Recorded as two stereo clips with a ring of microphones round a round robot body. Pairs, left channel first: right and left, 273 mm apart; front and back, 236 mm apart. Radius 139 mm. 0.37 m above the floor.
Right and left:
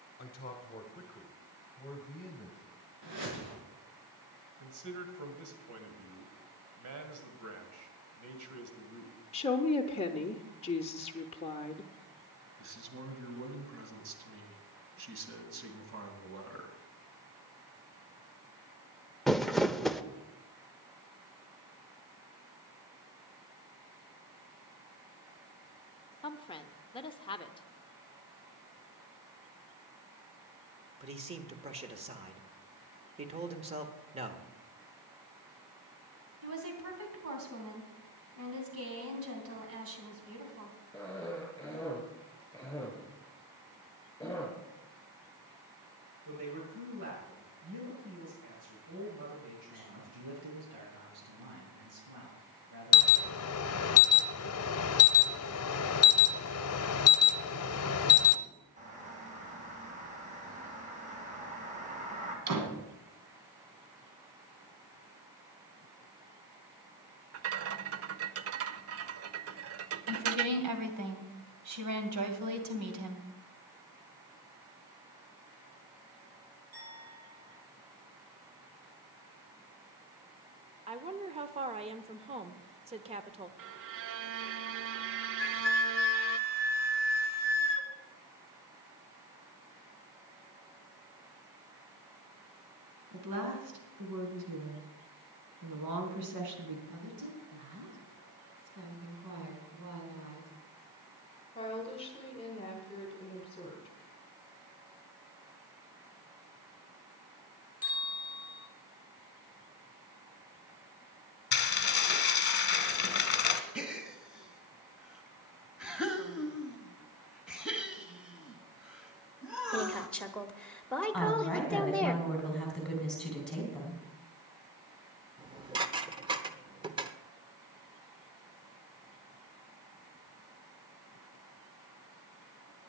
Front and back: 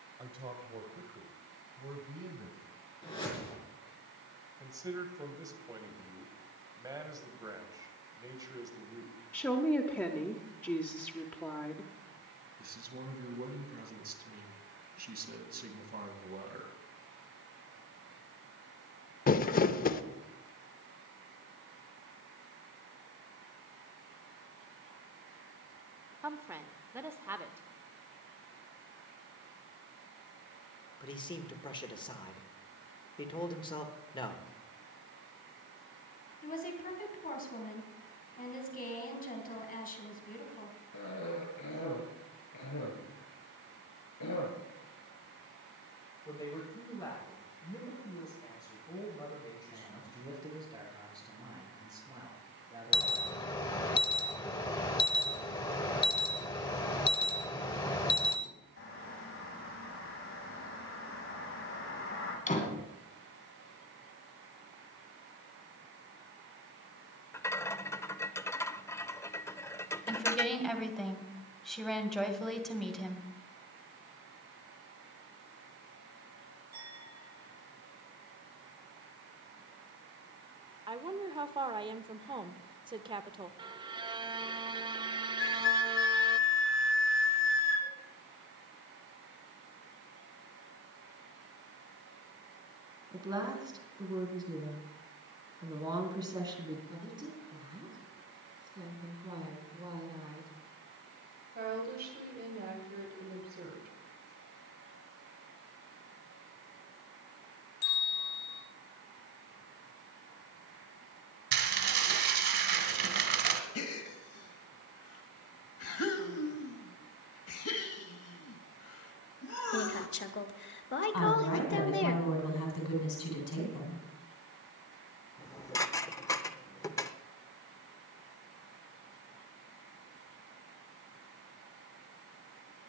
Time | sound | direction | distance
0.2 | a man speaking | 115° right | 1.1 m
3.0 | a whoosh | 70° left | 6.5 m
4.6 | a man speaking | 105° left | 2.5 m
9.3 | a woman speaking | 70° right | 0.9 m
12.6 | a man speaking | 130° left | 2.5 m
19.3 | crumpling | straight ahead | 0.6 m
26.2 | a woman speaking | 115° right | 0.8 m
31.0 | a man speaking | 50° left | 1.4 m
36.4 | a woman speaking | 55° left | 3.5 m
40.9 | a cough | 10° right | 6 m
46.2 | a man speaking | 75° left | 9 m
49.7 | a man speaking | 105° left | 7 m
52.9 | an alarm | 70° right | 0.9 m
58.8 | a bird | 30° left | 3.5 m
62.5 | a door slam | 60° left | 2.5 m
67.3 | a rattle | 75° left | 0.7 m
70.1 | a woman speaking | 90° left | 2.5 m
76.7 | a clink | 130° left | 8.5 m
80.9 | a woman speaking | 130° left | 0.9 m
83.6 | a violin | 115° left | 0.5 m
85.4 | a flute | 35° left | 3 m
93.1 | a woman speaking | 105° left | 3.5 m
96.9 | a woman speaking | 110° left | 5 m
101.5 | a woman speaking | 150° right | 1.6 m
107.8 | a bell | 5° left | 5 m
111.5 | dishes clattering | 140° right | 1.3 m
113.8 | a gasp | 5° left | 1.3 m
119.7 | a woman speaking | 5° right | 1.2 m
121.1 | a woman speaking | 5° right | 3 m
125.4 | dishes clattering | 50° left | 0.7 m